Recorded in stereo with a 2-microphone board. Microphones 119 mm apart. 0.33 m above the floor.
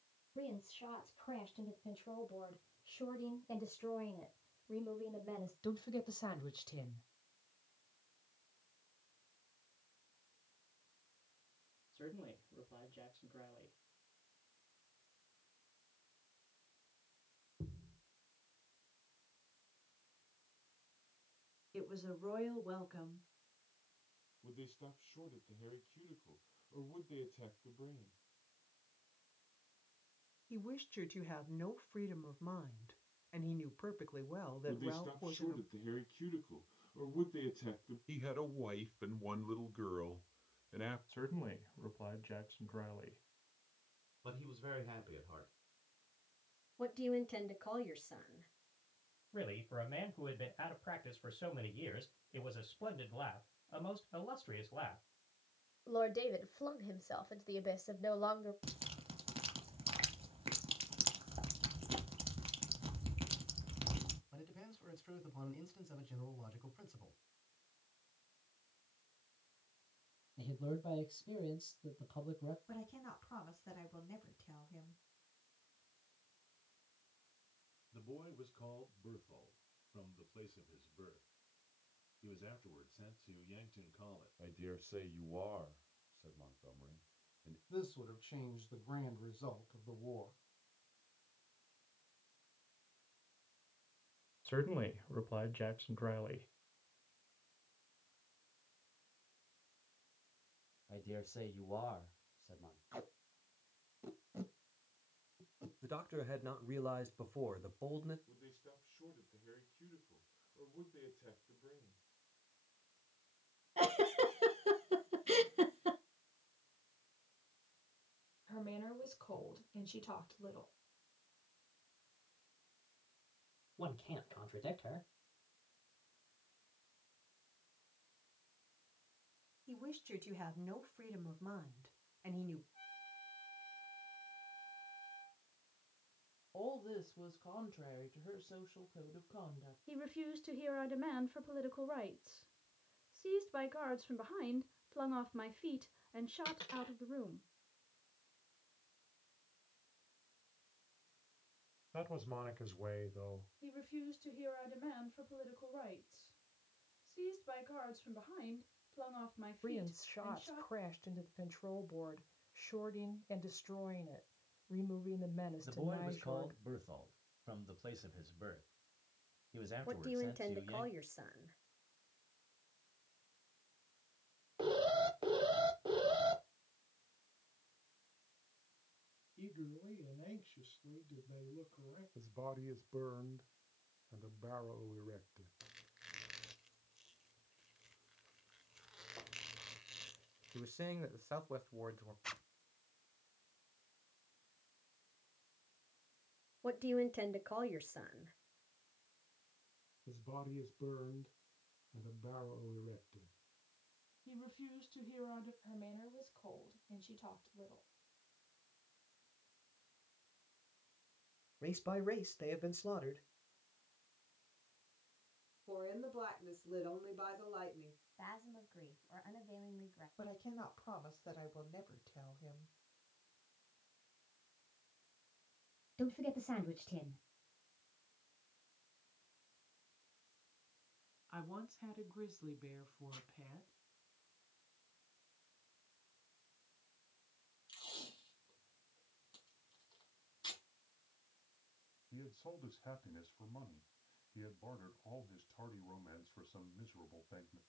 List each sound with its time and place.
0.3 s a woman speaking: 55° left (ahead or behind), 3 m; by 5.5 s 20° right (ahead or behind), 1.6 m
5.6 s a woman speaking: 40° left (ahead or behind), 1.2 m
11.9 s a man speaking: 25° left (ahead or behind), 4 m
17.6 s a thud: 55° right (ahead or behind), 2.5 m
21.7 s a woman speaking: 5° right (ahead or behind), 3 m
24.4 s a man speaking: 60° left (ahead or behind), 2.5 m
30.5 s a woman speaking: 15° left (ahead or behind), 1.0 m
34.7 s a man speaking: 35° left (ahead or behind), 4.5 m
38.1 s a man speaking: 5° right (ahead or behind), 0.9 m
41.1 s a man speaking: 20° left (ahead or behind), 1.7 m
44.2 s a man speaking: 45° right (ahead or behind), 3 m
46.8 s a woman speaking: 10° left (ahead or behind), 3 m
49.3 s a man speaking: 40° left (ahead or behind), 2 m
55.9 s a woman speaking: 30° left (ahead or behind), 1.1 m
58.6 s dripping: 55° right (ahead or behind), 0.8 m
64.3 s a man speaking: 5° right (ahead or behind), 2.5 m
70.4 s a man speaking: 45° left (ahead or behind), 2.5 m
72.7 s a woman speaking: 25° left (ahead or behind), 4.5 m
77.9 s a man speaking: 45° left (ahead or behind), 3.5 m
84.4 s a man speaking: 20° right (ahead or behind), 1.2 m
87.7 s a man speaking: 45° left (ahead or behind), 2.5 m
94.5 s a man speaking: 15° left (ahead or behind), 1.2 m
100.9 s a man speaking: 25° left (ahead or behind), 1.9 m
102.9 s tape being pulled: 20° right (ahead or behind), 1.4 m
105.8 s a man speaking: 20° right (ahead or behind), 1.0 m
108.3 s a man speaking: 30° left (ahead or behind), 4 m
113.8 s a giggle: 65° right (ahead or behind), 0.9 m
118.5 s a woman speaking: 40° left (ahead or behind), 4 m
123.8 s a man speaking: 45° left (ahead or behind), 3.5 m
129.7 s a woman speaking: 20° right (ahead or behind), 1.9 m
132.7 s a trumpet: 60° left (ahead or behind), 3.5 m
136.5 s a woman speaking: 40° left (ahead or behind), 1.4 m
139.9 s a woman speaking: 10° right (ahead or behind), 0.9 m
146.4 s a dropped coin: 40° left (ahead or behind), 4 m
151.9 s a man speaking: 10° right (ahead or behind), 1.7 m
153.6 s a woman speaking: 30° left (ahead or behind), 4.5 m
159.6 s a woman speaking: 25° left (ahead or behind), 1.0 m
165.6 s a man speaking: 35° right (ahead or behind), 1.3 m
169.9 s a woman speaking: 25° right (ahead or behind), 0.9 m
174.6 s an alarm: 45° right (ahead or behind), 1.0 m
179.4 s a man speaking: 75° left (ahead or behind), 4 m
182.2 s a man speaking: 25° right (ahead or behind), 0.9 m
185.6 s a squeak: 5° right (ahead or behind), 0.5 m
190.5 s a man speaking: 20° right (ahead or behind), 1.0 m
192.2 s a zipper: 5° left (ahead or behind), 0.5 m
196.6 s a woman speaking: 15° right (ahead or behind), 0.8 m
200.1 s a man speaking: 65° left (ahead or behind), 2.5 m
204.3 s a woman speaking: 45° left (ahead or behind), 3 m
205.6 s a woman speaking: 50° left (ahead or behind), 2.5 m
211.6 s a man speaking: 20° left (ahead or behind), 1.3 m
215.7 s a woman speaking: 50° right (ahead or behind), 3 m
218.2 s a woman speaking: 25° left (ahead or behind), 2.5 m
220.2 s a woman speaking: 40° left (ahead or behind), 1.2 m
226.0 s a woman speaking: 10° left (ahead or behind), 1.5 m
231.3 s a woman speaking: 10° right (ahead or behind), 2.5 m
233.1 s a zipper: 40° left (ahead or behind), 1.6 m
237.7 s tape being pulled: 40° left (ahead or behind), 3.5 m
242.1 s a man speaking: 40° left (ahead or behind), 2 m